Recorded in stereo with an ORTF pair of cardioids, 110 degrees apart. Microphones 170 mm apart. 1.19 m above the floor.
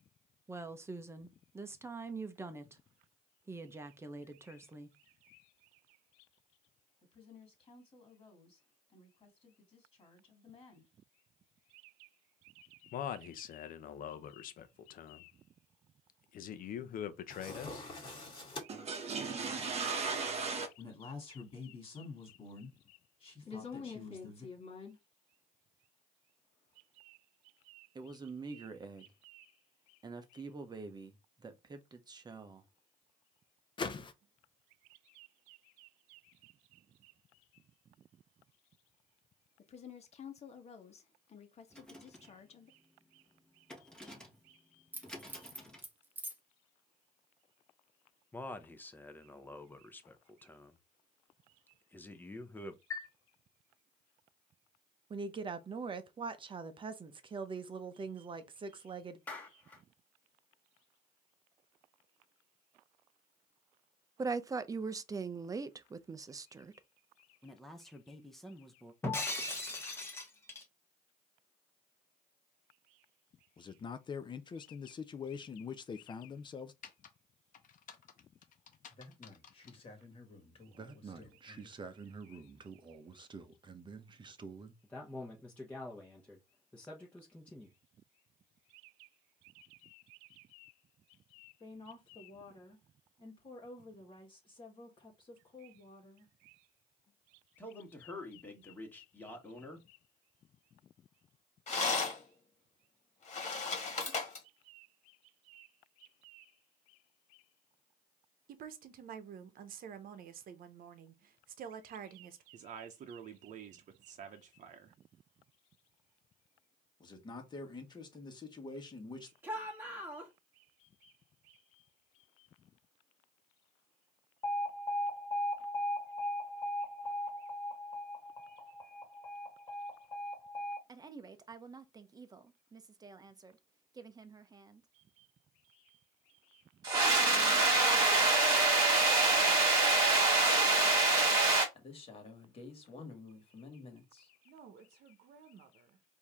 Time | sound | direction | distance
0.5 | a woman speaking | 15° right | 0.9 m
7.0 | a woman speaking | 25° left | 2.5 m
12.9 | a man speaking | 55° left | 0.7 m
17.3 | tearing paper | 30° left | 2 m
18.7 | a toilet flushing | 40° right | 0.9 m
20.8 | a man speaking | 30° left | 2.5 m
23.5 | a woman speaking | 35° left | 2 m
27.9 | a man speaking | 25° right | 0.9 m
33.8 | a whoosh | 30° left | 0.7 m
39.6 | a woman speaking | 40° left | 1.2 m
41.7 | a rattle | 5° left | 1.5 m
44.9 | keys jangling | 10° right | 1.0 m
48.3 | a man speaking | 10° left | 0.8 m
52.9 | a chime | 20° left | 1.2 m
55.1 | a woman speaking | 30° right | 0.8 m
59.3 | a clap | 10° left | 2 m
64.2 | a woman speaking | 20° right | 0.5 m
67.4 | a man speaking | straight ahead | 0.7 m
69.0 | breaking glass | 15° left | 1.3 m
73.6 | a man speaking | 30° left | 0.5 m
76.8 | typing on a keyboard | 55° left | 0.9 m
78.9 | a man speaking | 35° left | 1.8 m
80.7 | a man speaking | 30° right | 0.9 m
84.8 | a man speaking | 10° left | 1.3 m
91.6 | a woman speaking | 30° left | 1.7 m
97.6 | a man speaking | 10° left | 1.7 m
101.7 | a rattle | 40° left | 1.7 m
108.5 | a woman speaking | 60° right | 0.9 m
112.5 | a man speaking | 50° right | 0.9 m
117.0 | a man speaking | 25° left | 1.5 m
119.4 | a shout | 15° right | 1.6 m
124.4 | an alarm | 20° left | 2 m
130.9 | a woman speaking | 20° right | 0.7 m
136.8 | a scream | 20° right | 1.4 m
141.8 | a man speaking | 35° left | 1.8 m
144.4 | a woman speaking | 70° right | 0.9 m